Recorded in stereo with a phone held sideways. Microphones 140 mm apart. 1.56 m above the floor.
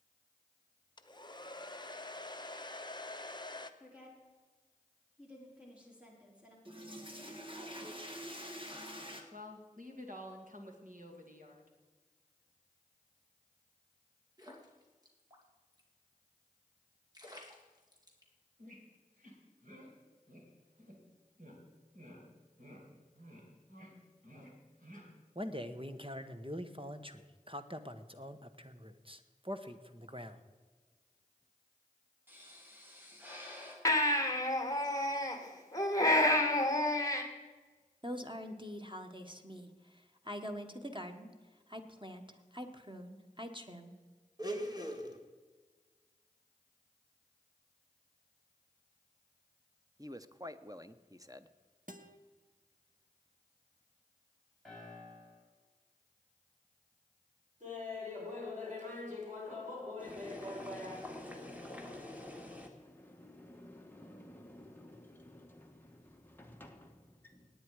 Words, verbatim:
Forget? You didn't finish the sentence, and I'm... Well, leave it all and come with me over the yard. One day, we encountered a newly fallen tree, cocked up on its own upturned roots, four feet from the ground. Those are indeed holidays to me. I go into the garden, I plant, I prune, I trim. He was quite willing, he said.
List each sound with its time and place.
1.0 s a hair dryer: 30° left (ahead or behind), 0.8 m
3.8 s a woman speaking: 10° right (ahead or behind), 4.5 m
6.7 s a toilet flushing: 40° right (ahead or behind), 1.8 m
9.3 s a woman speaking: 70° right (ahead or behind), 2 m
14.4 s a splash: 30° right (ahead or behind), 2.5 m
18.6 s a squeak: 70° right (ahead or behind), 3.5 m
25.4 s a man speaking: 40° right (ahead or behind), 0.9 m
32.3 s a pop: 15° right (ahead or behind), 3.5 m
33.9 s a baby crying: 25° left (ahead or behind), 1.8 m
38.0 s a woman speaking: 35° right (ahead or behind), 1.3 m
44.4 s a blender: 30° right (ahead or behind), 1.5 m
50.0 s a man speaking: 25° right (ahead or behind), 0.7 m
51.9 s a guitar: 75° right (ahead or behind), 1.0 m
54.6 s a piano: centre (ahead or behind), 5.5 m
57.6 s laughter: 60° right (ahead or behind), 5 m
60.0 s boiling: 10° right (ahead or behind), 1.8 m
62.8 s a sliding door: 15° left (ahead or behind), 1.2 m